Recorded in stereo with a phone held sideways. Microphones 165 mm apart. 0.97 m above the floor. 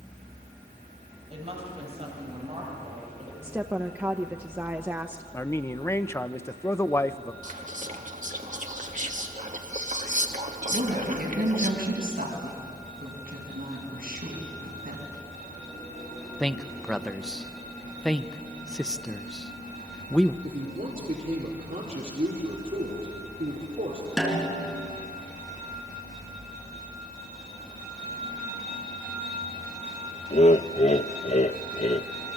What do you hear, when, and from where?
1.3 s a woman speaking: 40° right (ahead or behind), 6.5 m
3.4 s a woman speaking: 15° right (ahead or behind), 0.7 m
5.3 s a man speaking: 15° left (ahead or behind), 0.6 m
7.4 s whispering: 50° right (ahead or behind), 1.6 m
10.7 s a woman speaking: 65° right (ahead or behind), 6.5 m
16.4 s a man speaking: 5° left (ahead or behind), 0.6 m
20.4 s a man speaking: 55° right (ahead or behind), 3.5 m
24.2 s a snare drum: centre (ahead or behind), 4.5 m
30.3 s laughter: 45° left (ahead or behind), 0.6 m